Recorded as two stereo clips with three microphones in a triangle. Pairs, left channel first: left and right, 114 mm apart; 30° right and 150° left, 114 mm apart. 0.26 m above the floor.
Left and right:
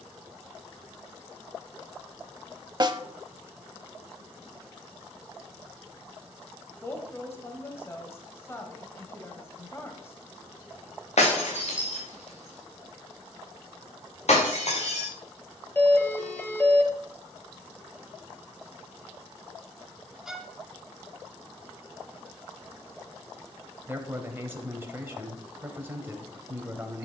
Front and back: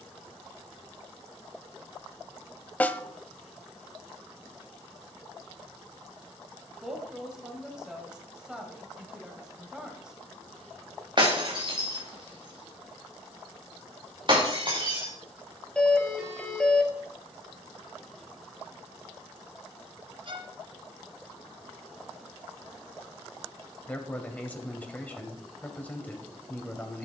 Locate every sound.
2.8 s a snare drum: 95° right, 0.5 m
6.8 s a woman speaking: 75° left, 1.3 m
11.2 s breaking glass: 105° left, 3.5 m
15.8 s a doorbell: 40° left, 1.5 m
20.2 s a violin: 175° right, 1.0 m
23.9 s a man speaking: 75° right, 0.9 m